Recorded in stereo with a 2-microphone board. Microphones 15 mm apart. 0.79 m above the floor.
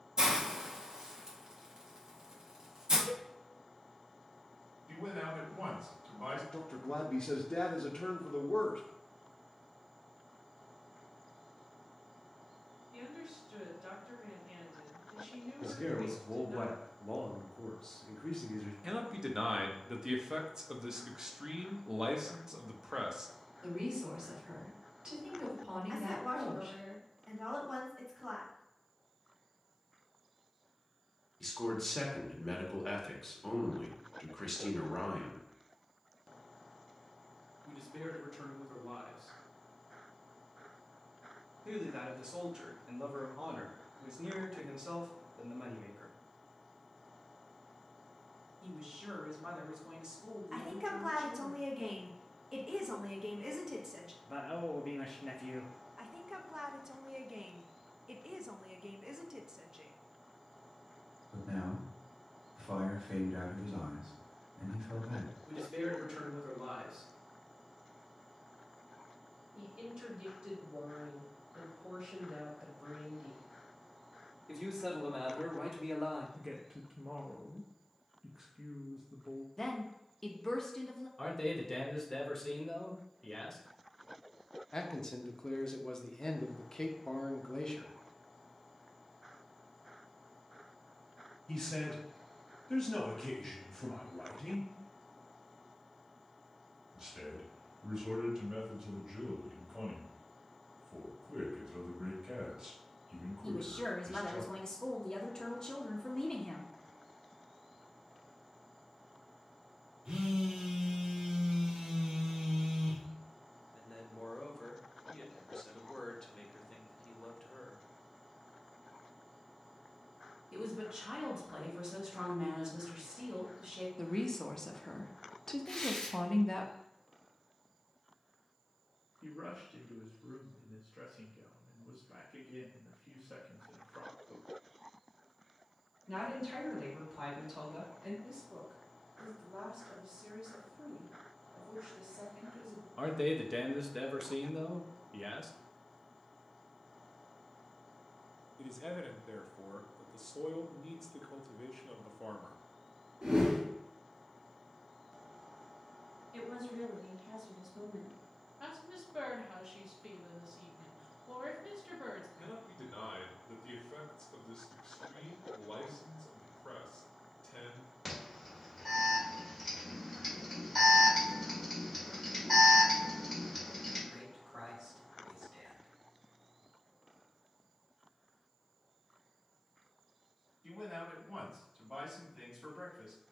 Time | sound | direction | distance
0.2 | a hiss | 50° right (ahead or behind) | 1.0 m
3.1 | a cowbell | 50° right (ahead or behind) | 0.6 m
4.9 | a man speaking | 60° right (ahead or behind) | 2 m
6.5 | a man speaking | 50° left (ahead or behind) | 0.6 m
12.9 | a woman speaking | 50° right (ahead or behind) | 1.3 m
15.6 | a man speaking | 25° left (ahead or behind) | 0.6 m
18.8 | a man speaking | 35° right (ahead or behind) | 0.7 m
23.6 | a woman speaking | 50° right (ahead or behind) | 2.5 m
25.9 | a woman speaking | centre (ahead or behind) | 1.5 m
31.4 | a man speaking | 5° left (ahead or behind) | 1.1 m
37.6 | a man speaking | 5° right (ahead or behind) | 1.3 m
41.6 | a man speaking | 50° right (ahead or behind) | 1.1 m
48.6 | a woman speaking | 60° right (ahead or behind) | 1.7 m
50.5 | a woman speaking | 35° right (ahead or behind) | 1.0 m
54.2 | a man speaking | 10° left (ahead or behind) | 0.5 m
56.0 | a woman speaking | 45° right (ahead or behind) | 0.5 m
61.3 | a man speaking | 65° right (ahead or behind) | 2 m
65.5 | a man speaking | 50° right (ahead or behind) | 2.0 m
69.5 | a woman speaking | 70° right (ahead or behind) | 1.9 m
74.5 | a man speaking | 15° right (ahead or behind) | 1.5 m
76.3 | a woman speaking | 25° right (ahead or behind) | 0.6 m
79.6 | a woman speaking | 20° left (ahead or behind) | 0.7 m
81.2 | a man speaking | 15° left (ahead or behind) | 1.1 m
84.7 | a man speaking | 30° left (ahead or behind) | 0.6 m
91.5 | a man speaking | 35° left (ahead or behind) | 1.0 m
97.0 | a man speaking | 50° right (ahead or behind) | 2 m
103.4 | a woman speaking | 30° left (ahead or behind) | 0.6 m
110.0 | a phone buzzing | 60° right (ahead or behind) | 0.9 m
113.7 | a man speaking | 30° left (ahead or behind) | 0.8 m
120.5 | a woman speaking | 45° right (ahead or behind) | 1.3 m
124.0 | a woman speaking | 25° left (ahead or behind) | 0.6 m
125.7 | tearing paper | 40° left (ahead or behind) | 1.1 m
129.2 | a man speaking | 15° right (ahead or behind) | 1.0 m
136.1 | a woman speaking | 30° right (ahead or behind) | 1.5 m
138.2 | a woman speaking | 60° right (ahead or behind) | 1.6 m
143.0 | a man speaking | 20° right (ahead or behind) | 0.6 m
148.6 | a man speaking | 15° left (ahead or behind) | 0.5 m
153.2 | a whoosh | 55° right (ahead or behind) | 1.9 m
156.3 | a woman speaking | 30° right (ahead or behind) | 1.4 m
158.6 | a woman speaking | 40° right (ahead or behind) | 1.1 m
162.4 | a man speaking | 40° left (ahead or behind) | 0.8 m
168.1 | an alarm | 10° right (ahead or behind) | 1.6 m
174.1 | a man speaking | 30° right (ahead or behind) | 1.9 m
180.6 | a man speaking | 45° right (ahead or behind) | 2.5 m